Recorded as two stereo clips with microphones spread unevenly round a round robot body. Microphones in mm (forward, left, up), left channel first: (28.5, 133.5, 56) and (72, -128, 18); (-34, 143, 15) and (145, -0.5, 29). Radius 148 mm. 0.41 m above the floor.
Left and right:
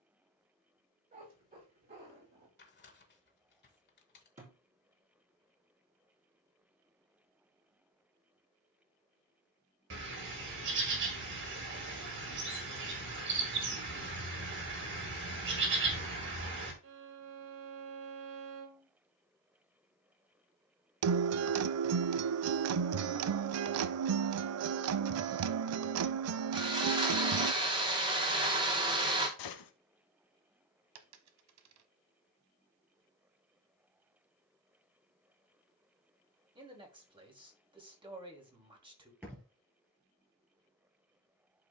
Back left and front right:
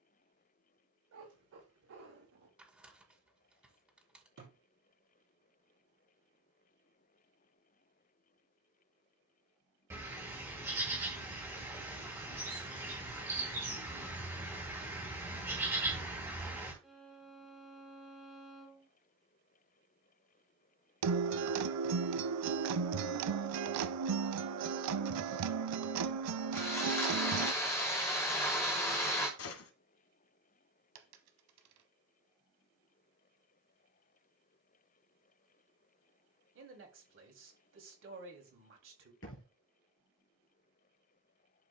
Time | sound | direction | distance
1.1 | a cat meowing | 20° right | 6 m
2.6 | tearing paper | 45° left | 2.5 m
4.4 | a thud | 20° right | 4.5 m
9.9 | a bird | 120° right | 2 m
16.8 | a violin | 130° right | 0.7 m
21.0 | a guitar | 45° right | 0.5 m
26.5 | sawing | 145° right | 1.4 m
29.4 | a gunshot | 120° left | 0.8 m
30.9 | a dropped coin | 55° right | 0.9 m
36.5 | a man speaking | 15° right | 2.5 m
39.2 | a thud | 165° right | 2.5 m